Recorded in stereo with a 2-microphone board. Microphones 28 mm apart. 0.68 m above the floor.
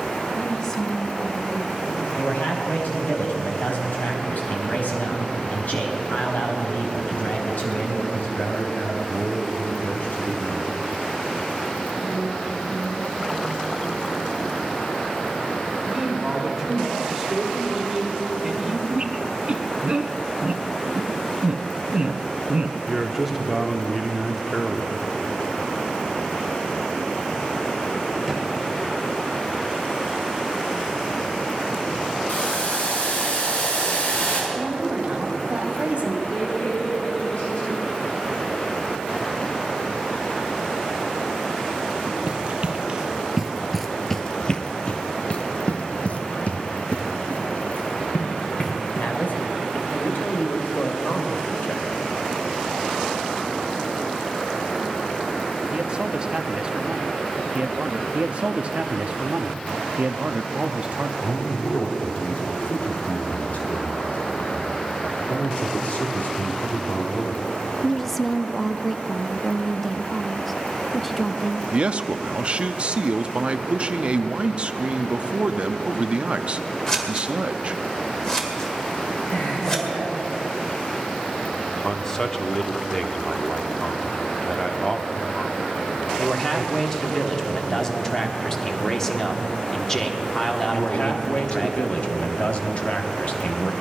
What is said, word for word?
They were halfway to the village when a dozen tractors came racing up, and Jake piled out of the vehicle to drag the two in with his brother. You're just about on the eighty-ninth parallel. He had sold his happiness for money. He had bartered all his heart. You just know all grapevine growing dead bodies. What you don't think? The Esquimalt shoots seals by pushing a white screen before them over the ice. The sledge. On such a little thing in my life, that I often They were halfway to the village when a dozen tractors came racing up, and Jake piled out of the halfway to the village when a dozen tractors came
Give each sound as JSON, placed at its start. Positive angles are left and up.
{"t": 0.3, "sound": "a woman speaking", "side_deg": 20, "distance_m": 3.0}
{"t": 2.2, "sound": "a man speaking", "side_deg": 70, "distance_m": 4.0}
{"t": 8.1, "sound": "a man speaking", "side_deg": 70, "distance_m": 3.5}
{"t": 11.9, "sound": "a woman speaking", "side_deg": 75, "distance_m": 4.0}
{"t": 15.8, "sound": "a man speaking", "side_deg": -10, "distance_m": 3.0}
{"t": 18.9, "sound": "a squeak", "side_deg": -30, "distance_m": 1.4}
{"t": 22.9, "sound": "a man speaking", "side_deg": 0, "distance_m": 1.2}
{"t": 28.3, "sound": "a drawer", "side_deg": 10, "distance_m": 6.5}
{"t": 32.3, "sound": "boiling", "side_deg": 70, "distance_m": 5.5}
{"t": 34.5, "sound": "a woman speaking", "side_deg": -55, "distance_m": 2.0}
{"t": 36.3, "sound": "a woman speaking", "side_deg": 70, "distance_m": 7.0}
{"t": 42.3, "sound": "running footsteps", "side_deg": -45, "distance_m": 1.1}
{"t": 49.0, "sound": "a woman speaking", "side_deg": 70, "distance_m": 2.0}
{"t": 55.7, "sound": "a man speaking", "side_deg": -35, "distance_m": 0.9}
{"t": 58.1, "sound": "a man speaking", "side_deg": -50, "distance_m": 0.7}
{"t": 61.2, "sound": "a man speaking", "side_deg": 60, "distance_m": 2.0}
{"t": 67.8, "sound": "a woman speaking", "side_deg": 5, "distance_m": 0.6}
{"t": 71.7, "sound": "a man speaking", "side_deg": -45, "distance_m": 0.7}
{"t": 76.9, "sound": "scissors", "side_deg": 15, "distance_m": 2.5}
{"t": 79.3, "sound": "laughter", "side_deg": 80, "distance_m": 5.5}
{"t": 81.8, "sound": "a man speaking", "side_deg": 20, "distance_m": 1.2}
{"t": 86.2, "sound": "a man speaking", "side_deg": 20, "distance_m": 1.7}
{"t": 90.7, "sound": "a man speaking", "side_deg": 50, "distance_m": 1.6}